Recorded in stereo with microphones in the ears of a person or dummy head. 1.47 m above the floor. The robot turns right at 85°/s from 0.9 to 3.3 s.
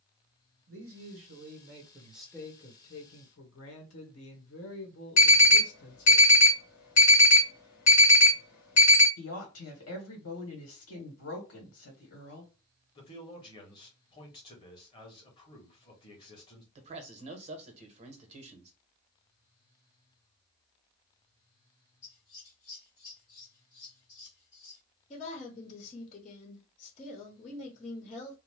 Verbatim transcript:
These usually make the mistake of taking for granted the invariable existence of He ought to have every bone in his skin broken, said the Earl. The theologians point to this as a proof of the existence. The press is no substitute for institutions. If I have been deceived again, still we may glean health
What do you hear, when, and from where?
0.7 s a man speaking: 115° right, 1.1 m; by 6.2 s 90° left, 1.1 m
5.2 s an alarm: 70° left (ahead or behind), 1.5 m
9.2 s a woman speaking: 70° left (ahead or behind), 1.6 m
12.9 s a man speaking: 25° left (ahead or behind), 1.2 m
16.8 s a man speaking: 45° right (ahead or behind), 0.9 m
22.0 s scissors: 35° left (ahead or behind), 1.5 m
25.1 s a woman speaking: 30° left (ahead or behind), 1.0 m